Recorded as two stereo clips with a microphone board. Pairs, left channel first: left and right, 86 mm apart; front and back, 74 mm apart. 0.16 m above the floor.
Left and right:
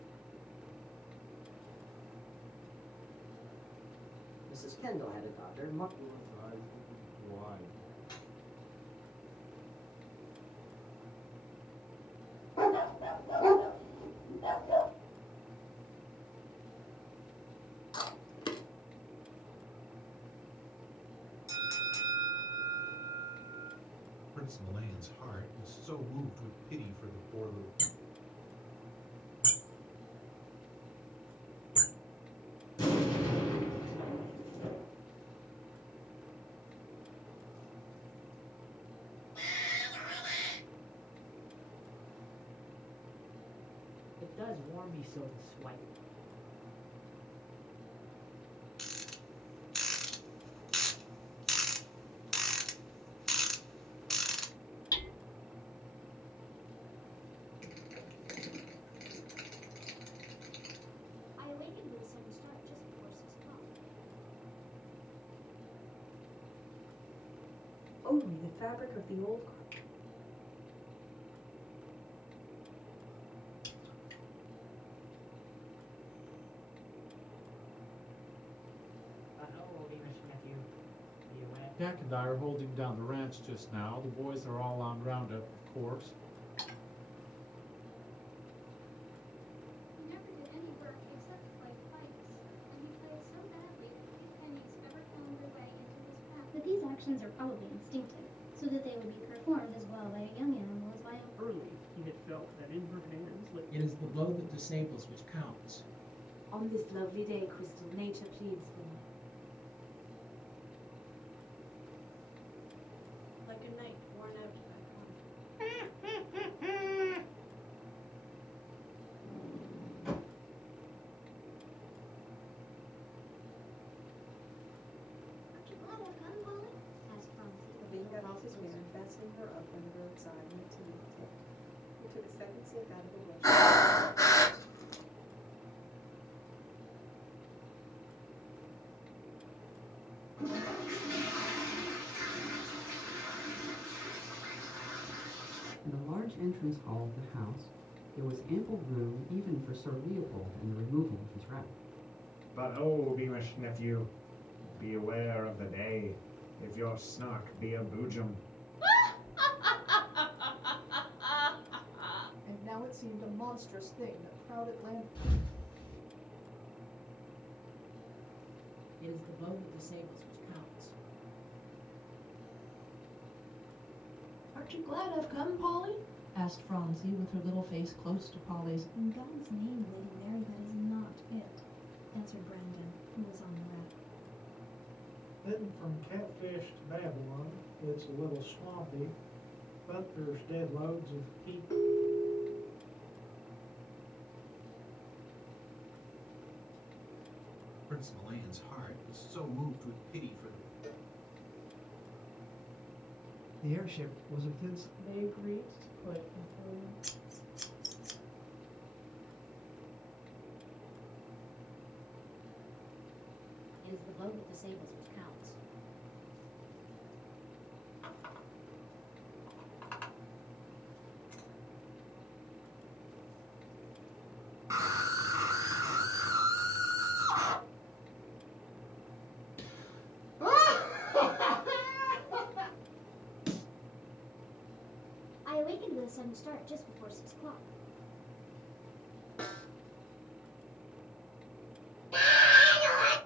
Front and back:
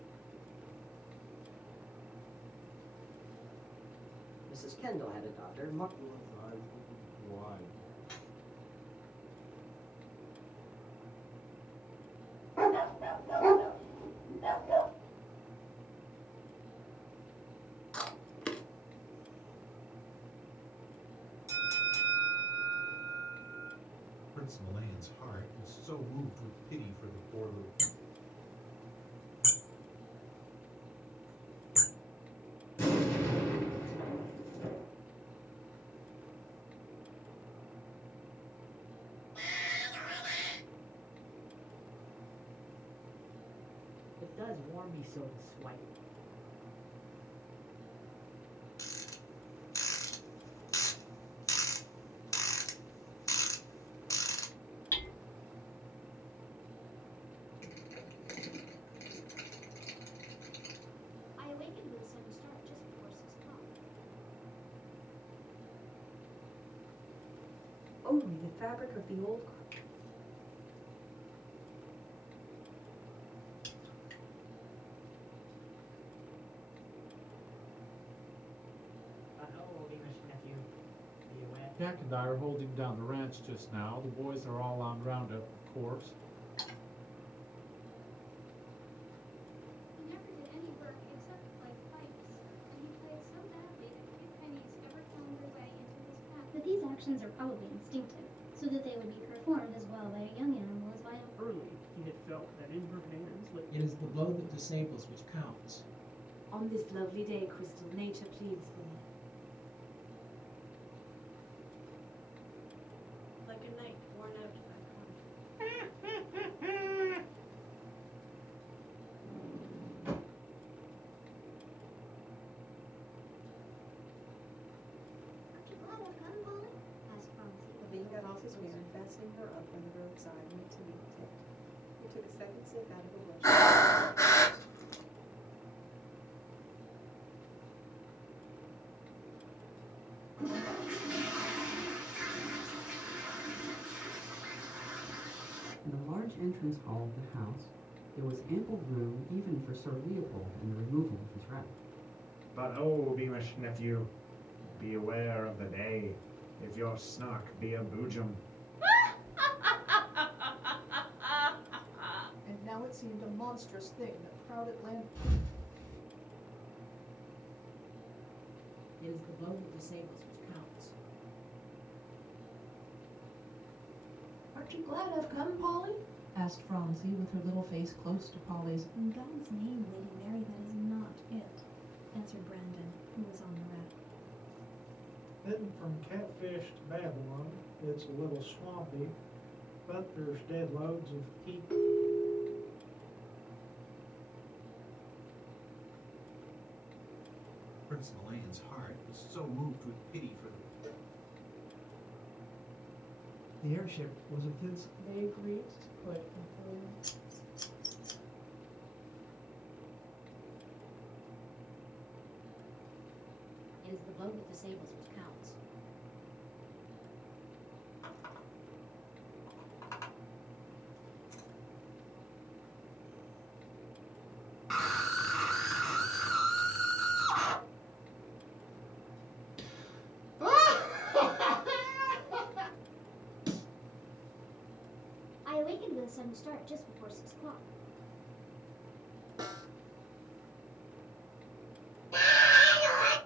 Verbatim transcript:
Missus Kendall had a daughter, Mark one. Prince Milan's heart is so moved with pity for the poor little. It does warm me so to swipe. Only the fabric of the old carpet. Jack and I are holding down the ranch just now. The boys are all on roundup, of course. We never did any work except play fights, and we played so badly that few pennies ever found their way into his pack. But these actions are probably instinctive, so that they would be performed as well by a young animal as by a... Early, he had felt that in her hands... It is the blow that disables which counts. On this lovely day, Crystal, nature pleads for me. Like a night worn out by one. Aren't you glad I've come, Polly? Asked Phronsie. Levine got off his mare and, fastening her up on the roadside, went to meet Dick, who took a second sip out of a bush. In the large entrance hall of the house, there was ample room even for Sir Leopold in the removal of his wrap. But oh, beamish nephew, beware of the day, if your snark be a boojum. And now it seemed a monstrous thing that proud Atlanta... It is the blow that disables which counts. Aren't you glad I've come, Polly? Asked Phronsie, with her little face close to Polly's. In God's name, Lady Mary, that is not it, answered Brandon, who was on the raft. Heading from Catfish to Babylon, it's a little swampy, but there's dead loads of people. Prince Milan's heart was so moved with pity for the... The airship was of his. They agreed to put a whole... It is the blow that disables which counts. I awakened with a sudden start just before six o'clock.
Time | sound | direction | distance
4.5 | a man speaking | 70° left | 1.5 m
6.0 | a man speaking | 15° left | 1.5 m
8.0 | dripping | 75° left | 1.8 m
12.6 | a dog barking | 70° left | 1.1 m
17.9 | chewing | 75° left | 0.5 m
21.5 | a bell | 140° right | 0.9 m
24.4 | a man speaking | 20° left | 2 m
27.8 | hammering | 95° left | 1.0 m
32.8 | an explosion | 55° left | 2 m
39.4 | a shout | 50° left | 1.1 m
44.2 | a man speaking | 165° right | 1.8 m
48.8 | a rattle | 5° left | 0.6 m
54.9 | hammering | 55° left | 0.8 m
57.6 | crushing | 5° left | 1.4 m
61.4 | a woman speaking | 110° right | 1.7 m
68.0 | a woman speaking | 75° left | 1.5 m
69.7 | a finger snap | 35° left | 1.5 m
73.6 | a crack | 65° left | 2.5 m
79.3 | a man speaking | 95° left | 1.7 m
81.8 | a man speaking | 175° right | 1.5 m
86.6 | a splash | 25° left | 1.4 m
90.0 | a woman speaking | 75° left | 1.9 m
96.5 | a woman speaking | 125° left | 1.3 m
101.4 | a man speaking | 155° right | 1.4 m
103.7 | a woman speaking | 15° left | 2 m
106.5 | a woman speaking | 50° left | 1.8 m
113.5 | a woman speaking | 70° left | 2.5 m
115.6 | laughter | straight behind | 1.0 m
119.2 | a sliding door | 175° left | 1.6 m
125.5 | a woman speaking | straight behind | 1.8 m
127.8 | a woman speaking | 55° left | 1.7 m
133.4 | breathing | 45° left | 0.6 m
140.4 | a toilet flushing | 140° left | 1.7 m
145.8 | a man speaking | 160° right | 1.3 m
152.6 | a man speaking | 85° left | 2 m
158.8 | a giggle | 120° left | 0.7 m
162.4 | a woman speaking | 80° right | 1.4 m
165.2 | a thud | 65° left | 1.3 m
169.0 | a woman speaking | 25° left | 1.6 m
174.6 | a woman speaking | 175° left | 1.7 m
178.9 | a woman speaking | 105° left | 1.4 m
185.4 | a man speaking | 105° left | 1.3 m
191.7 | a ringtone | 70° left | 0.7 m
197.9 | a man speaking | 30° left | 1.2 m
200.8 | a cowbell | 175° left | 1.4 m
203.6 | a man speaking | 20° right | 1.2 m
205.0 | a woman speaking | 35° left | 1.8 m
207.0 | scissors | 5° right | 0.6 m
213.8 | a woman speaking | 120° right | 1.3 m
218.0 | a running tap | 20° left | 1.3 m
224.7 | a scream | 85° right | 1.2 m
229.6 | laughter | 105° left | 1.1 m
233.5 | a snare drum | 175° right | 1.3 m
235.4 | a woman speaking | 80° left | 1.1 m
239.4 | a snare drum | 165° left | 0.7 m
242.1 | a shout | 25° left | 2.0 m